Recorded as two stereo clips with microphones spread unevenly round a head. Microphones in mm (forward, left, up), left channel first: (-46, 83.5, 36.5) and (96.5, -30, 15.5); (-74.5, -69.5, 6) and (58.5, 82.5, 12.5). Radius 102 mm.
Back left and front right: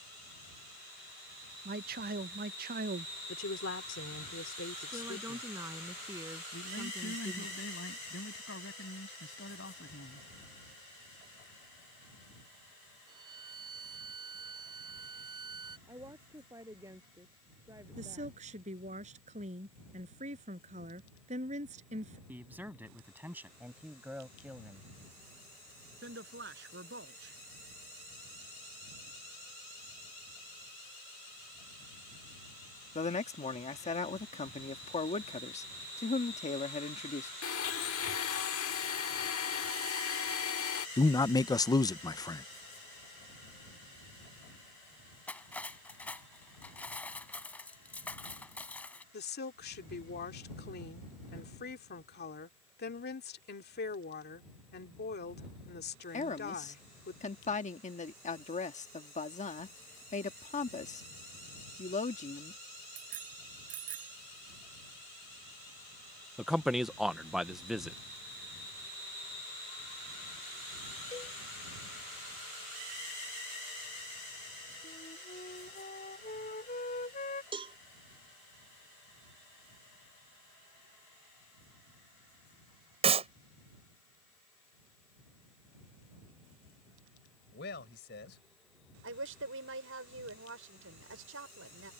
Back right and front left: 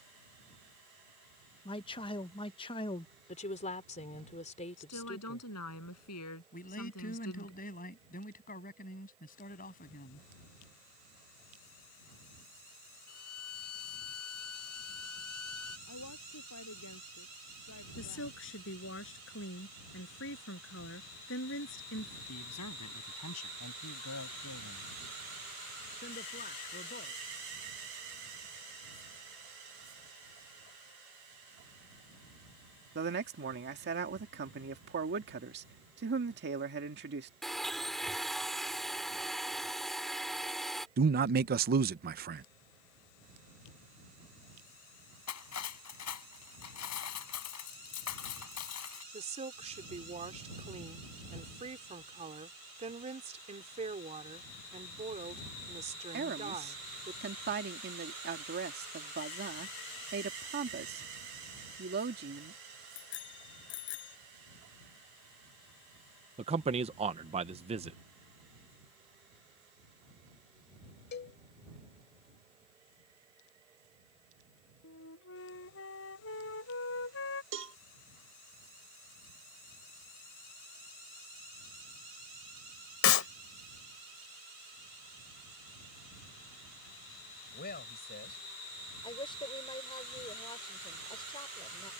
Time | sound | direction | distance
1.6 | a man speaking | 70° right | ?
3.3 | a woman speaking | 170° left | ?
4.8 | a woman speaking | 115° right | ?
6.5 | a man speaking | straight behind | ?
13.1 | a violin | 110° right | ?
15.9 | a woman speaking | 115° right | ?
18.0 | a woman speaking | 95° right | ?
22.3 | a man speaking | 120° right | ?
23.6 | a man speaking | 125° right | ?
26.0 | a man speaking | 80° right | ?
33.0 | a man speaking | 85° left | ?
37.4 | a blender | 140° left | ?
41.0 | a man speaking | 70° left | ?
45.3 | cutlery clinking | 135° right | ?
49.1 | a woman speaking | 110° left | ?
56.1 | a woman speaking | 90° left | ?
63.0 | a bicycle bell | 95° right | ?
66.4 | a man speaking | 35° left | ?
71.1 | a cowbell | 160° right | ?
74.8 | a flute | 160° right | ?
77.5 | a cowbell | 25° left | ?
83.0 | a clap | 105° right | ?
87.5 | a man speaking | 175° right | ?
89.0 | a woman speaking | 65° right | ?